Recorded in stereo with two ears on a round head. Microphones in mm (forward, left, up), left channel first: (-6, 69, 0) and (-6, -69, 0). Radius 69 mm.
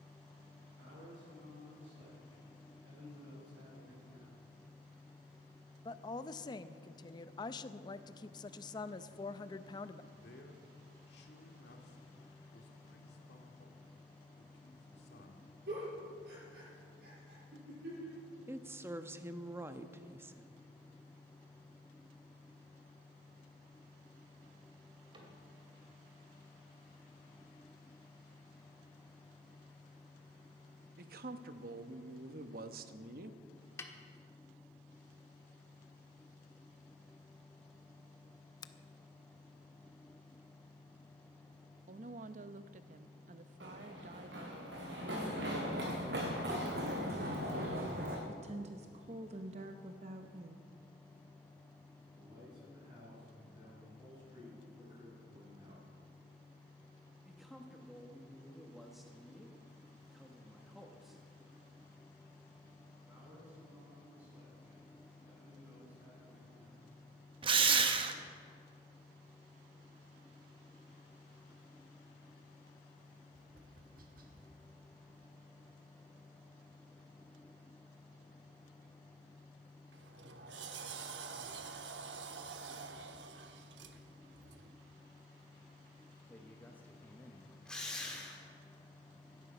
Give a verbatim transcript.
But all the same, he continued, I shouldn't like to keep such a sum as four hundred pound about. It serves him right, he said. Be comfortable as it was to me. Onawandah looked at him, and the fire died out. The tent is cold and dark without me. The lights in the house and the whole street flickered with night. Be comfortable as it was to me, because of my hopes.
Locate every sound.
0.7 s a man speaking: 75° right (ahead or behind), 6 m
5.8 s a woman speaking: 25° left (ahead or behind), 0.5 m
10.1 s a man speaking: 75° left (ahead or behind), 2 m
15.7 s a giggle: 60° right (ahead or behind), 7.5 m
18.5 s a woman speaking: 15° right (ahead or behind), 0.8 m
25.1 s a cupboard door: 30° right (ahead or behind), 2 m
31.0 s a man speaking: 60° right (ahead or behind), 0.9 m
33.8 s a snare drum: 15° left (ahead or behind), 1.4 m
38.6 s a finger snap: 25° left (ahead or behind), 0.6 m
41.9 s a woman speaking: 45° right (ahead or behind), 0.6 m
43.6 s running footsteps: 80° right, 6.5 m; by 48.2 s 60° right (ahead or behind), 3 m
48.3 s a woman speaking: 40° right (ahead or behind), 0.8 m
52.1 s a man speaking: 30° right (ahead or behind), 7.5 m
57.2 s a man speaking: centre (ahead or behind), 1.2 m
63.0 s a man speaking: 10° right (ahead or behind), 7.5 m
67.4 s a drill: 30° right (ahead or behind), 1.0 m
73.3 s tapping: 60° right (ahead or behind), 1.5 m
79.9 s a sliding door: 75° right (ahead or behind), 1.0 m
86.3 s a man speaking: 10° left (ahead or behind), 0.9 m
87.7 s a drill: 5° left (ahead or behind), 3 m